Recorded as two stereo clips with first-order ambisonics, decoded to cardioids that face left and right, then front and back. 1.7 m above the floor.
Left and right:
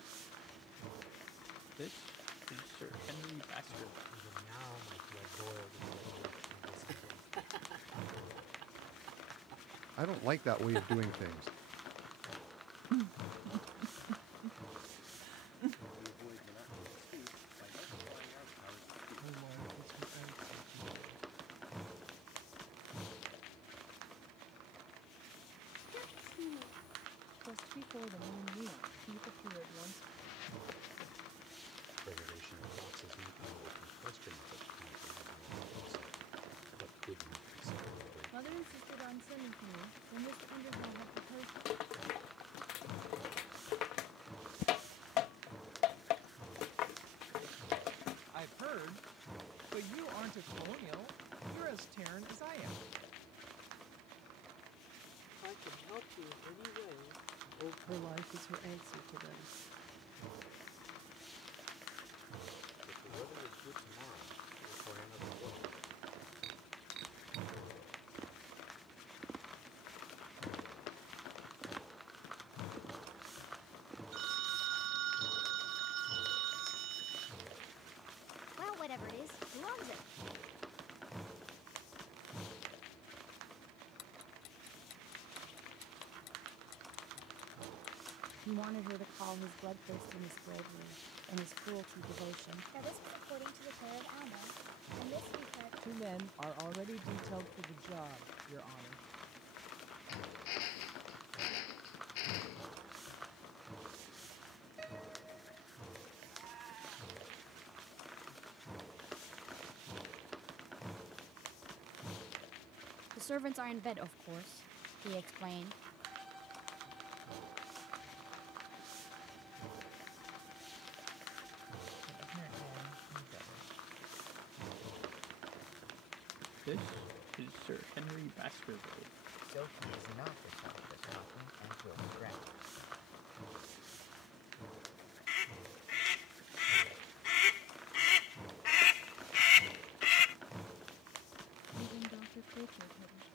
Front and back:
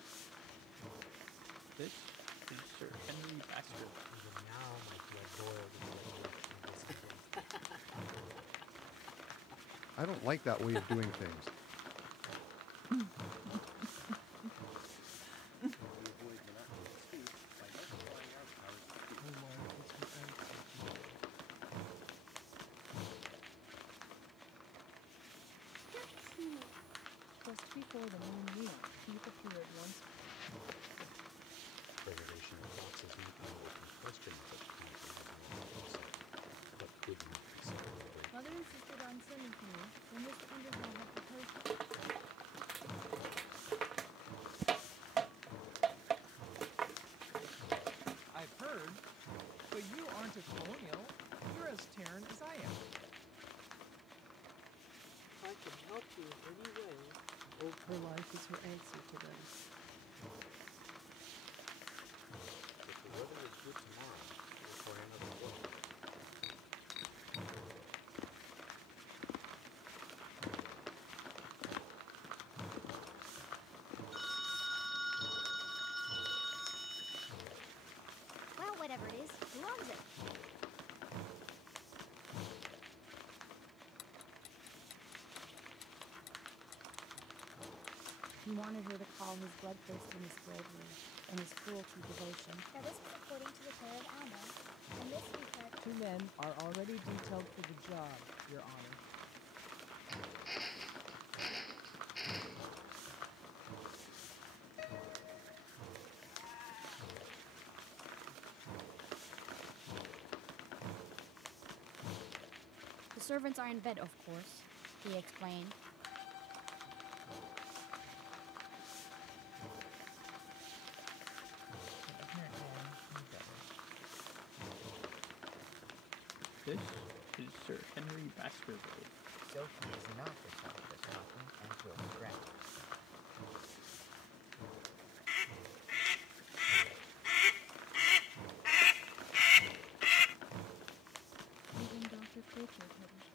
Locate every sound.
1.8 s a man speaking: 160° left
4.1 s a man speaking: 10° left
6.9 s laughter: 80° right
10.0 s a man speaking: 60° right
12.9 s a giggle: 100° right
16.0 s a man speaking: 35° left
19.2 s a woman speaking: 65° right
25.8 s a child speaking: 125° left
27.4 s a woman speaking: 5° right
30.2 s footsteps: 65° left
32.0 s a man speaking: 10° right
38.3 s a woman speaking: 105° right
41.6 s a rattle: 120° left
48.3 s a woman speaking: 110° right
55.3 s a woman speaking: 45° left
57.9 s a woman speaking: 145° right
62.9 s a man speaking: 30° left
66.4 s breaking glass: 35° right
68.2 s tapping: 10° right
74.1 s a phone ringing: 95° right
78.6 s a woman speaking: 60° left
84.0 s ticking: 50° left
88.5 s a woman speaking: 105° right
92.7 s a woman speaking: 70° right
95.8 s a woman speaking: 15° right
100.1 s a drill: 90° left
104.8 s a piano: 5° right
106.3 s a cat meowing: 35° right
113.2 s a woman speaking: 155° right
116.0 s a violin: 5° left
122.1 s a woman speaking: 15° right
126.7 s a man speaking: 60° right
129.4 s a man speaking: 100° left
135.3 s a scream: 55° left
141.8 s a woman speaking: 55° left